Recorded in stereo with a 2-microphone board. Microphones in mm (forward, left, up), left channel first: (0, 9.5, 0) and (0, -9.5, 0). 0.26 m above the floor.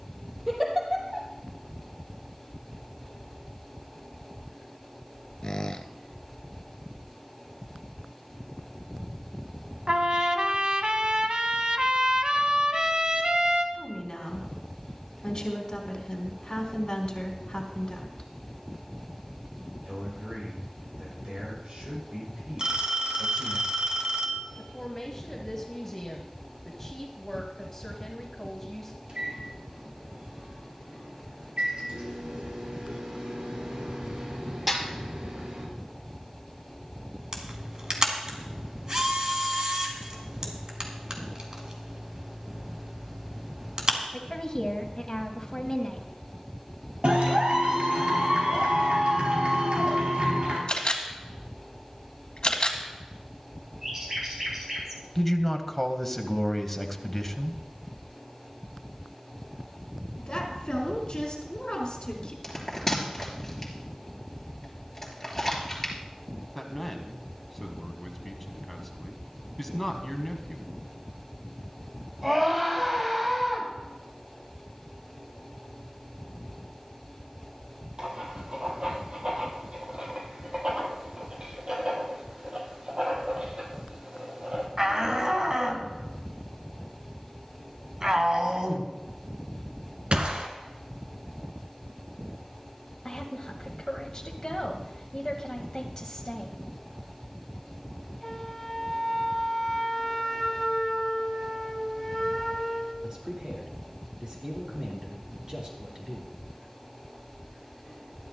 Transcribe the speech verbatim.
And she looked up at him, half inventor, half in doubt. You'll agree that there should be peace. What's your name? The formation of this museum, the chief work of Sir Henry Cole's use. Wait for me here an hour before midnight. Did you not call this a glorious expedition? That fellow just loves to kick. That man, said Lord Wisbeach impassively, is not your nephew. To go, neither can I think to stay. Thus prepared, this able commander just what to do.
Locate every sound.
0.5 s a giggle: 10° right (ahead or behind), 4 m
5.4 s a squeak: 50° left (ahead or behind), 0.7 m
9.9 s a trumpet: 45° right (ahead or behind), 1.0 m
13.7 s a woman speaking: 35° left (ahead or behind), 2.5 m
19.8 s a man speaking: 50° right (ahead or behind), 7.5 m
22.6 s a phone ringing: 35° right (ahead or behind), 1.4 m
24.6 s a woman speaking: 15° left (ahead or behind), 1.2 m
29.1 s a microwave: 55° right (ahead or behind), 4.5 m
34.7 s a snare drum: 10° right (ahead or behind), 3.5 m
37.3 s a camera shutter: 30° right (ahead or behind), 2.5 m
44.1 s a woman speaking: 35° left (ahead or behind), 1.6 m
47.0 s a clap: 75° right (ahead or behind), 4.5 m
50.7 s a camera shutter: 50° left (ahead or behind), 2 m
53.8 s a bird: 25° right (ahead or behind), 6 m
55.1 s a man speaking: 10° left (ahead or behind), 1.2 m
60.2 s a woman speaking: 40° left (ahead or behind), 5 m
62.4 s a bell: 20° left (ahead or behind), 3 m
66.5 s a man speaking: 5° left (ahead or behind), 1.5 m
72.2 s a scream: 5° right (ahead or behind), 8.5 m
78.0 s writing: 55° right (ahead or behind), 3 m
84.8 s a shout: 40° right (ahead or behind), 2.5 m
90.1 s a gunshot: 60° right (ahead or behind), 1.9 m
93.0 s a woman speaking: 30° left (ahead or behind), 1.3 m
98.2 s a flute: 10° left (ahead or behind), 1.9 m
103.0 s a man speaking: 30° right (ahead or behind), 4 m